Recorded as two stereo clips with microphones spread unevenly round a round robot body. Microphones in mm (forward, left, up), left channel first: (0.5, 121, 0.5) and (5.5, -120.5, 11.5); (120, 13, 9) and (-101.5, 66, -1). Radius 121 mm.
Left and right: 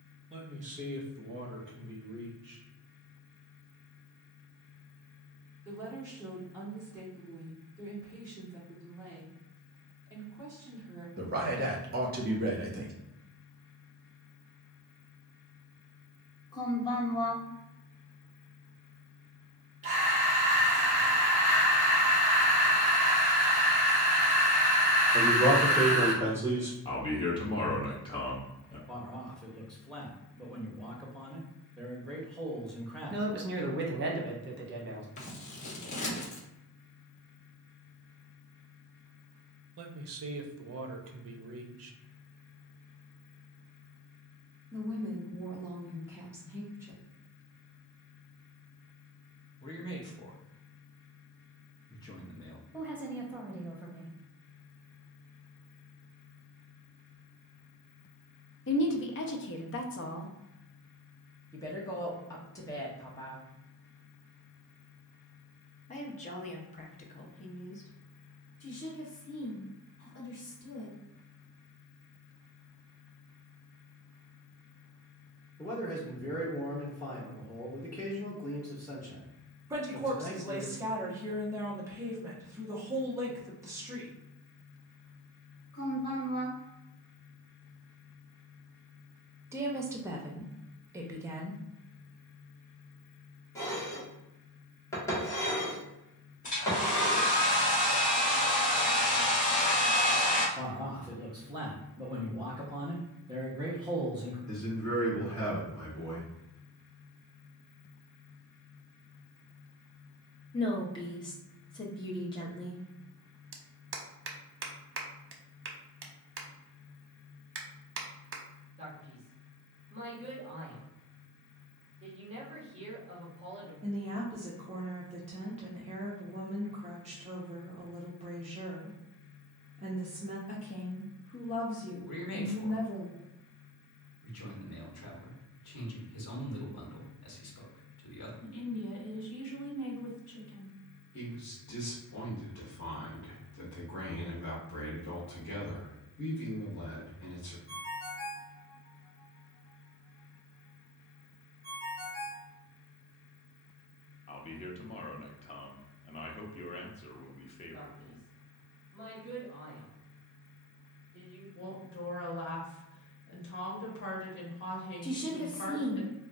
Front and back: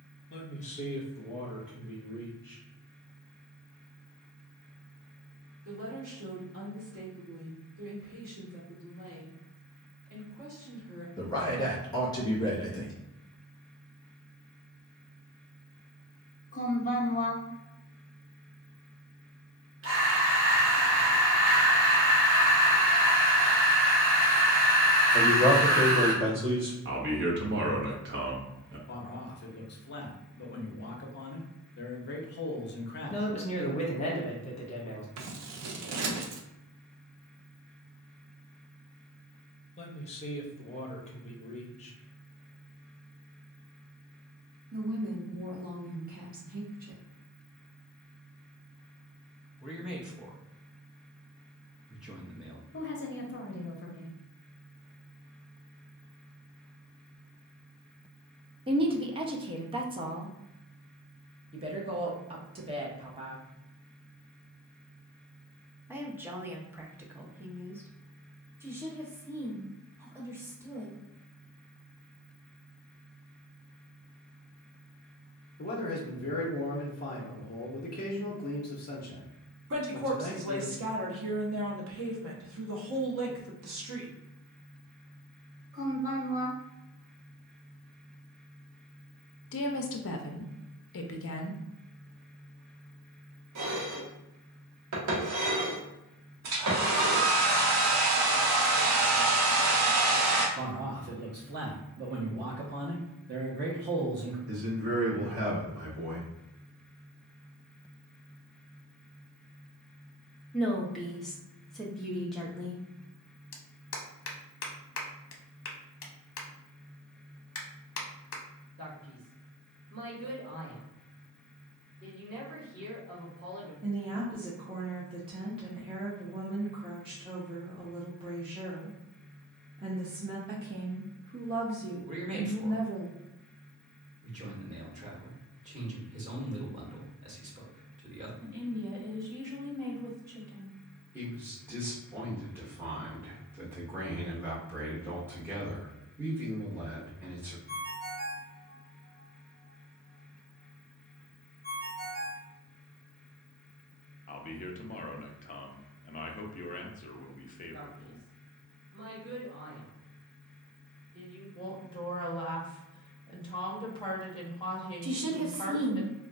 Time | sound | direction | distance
0.3 | a man speaking | 30° right | 0.9 m
5.7 | a woman speaking | 165° right | 1.8 m
11.2 | a man speaking | 80° right | 0.8 m
16.5 | a woman speaking | 30° left | 0.7 m
19.8 | breathing | 155° right | 1.0 m
25.1 | a man speaking | 170° right | 1.7 m
26.9 | a man speaking | 155° left | 0.9 m
28.9 | a man speaking | 10° left | 0.7 m
33.1 | a man speaking | 65° right | 0.8 m
35.2 | scissors | 155° left | 0.6 m
39.8 | a man speaking | 75° right | 0.6 m
44.7 | a woman speaking | 170° right | 1.0 m
49.6 | a man speaking | 95° left | 0.5 m
52.7 | a woman speaking | 5° right | 0.7 m
58.7 | a woman speaking | 105° left | 0.6 m
61.5 | a woman speaking | 145° left | 0.8 m
65.9 | a woman speaking | 100° left | 0.6 m
68.6 | a woman speaking | 95° left | 1.3 m
75.6 | a man speaking | 20° left | 0.7 m
79.7 | a woman speaking | 170° right | 0.9 m
85.7 | a woman speaking | 95° left | 1.2 m
89.5 | a woman speaking | 10° right | 0.5 m
93.5 | dishes clattering | 170° left | 1.1 m
96.4 | a hair dryer | 155° left | 1.0 m
100.6 | a man speaking | 160° right | 0.8 m
104.5 | a man speaking | 175° left | 1.4 m
110.5 | a woman speaking | 80° left | 0.5 m
113.5 | a clap | 50° right | 0.6 m
118.8 | a man speaking | 150° right | 1.4 m
123.8 | a woman speaking | 140° right | 0.6 m
130.5 | a woman speaking | 140° left | 0.8 m
132.1 | a man speaking | 110° left | 1.3 m
138.4 | a woman speaking | 90° left | 1.2 m
141.1 | a man speaking | 90° left | 1.1 m
147.7 | a ringtone | 140° right | 1.4 m
154.3 | a man speaking | 35° left | 0.5 m
157.7 | a man speaking | 175° left | 1.7 m
161.6 | a woman speaking | 55° left | 0.9 m
165.0 | a woman speaking | 160° left | 0.7 m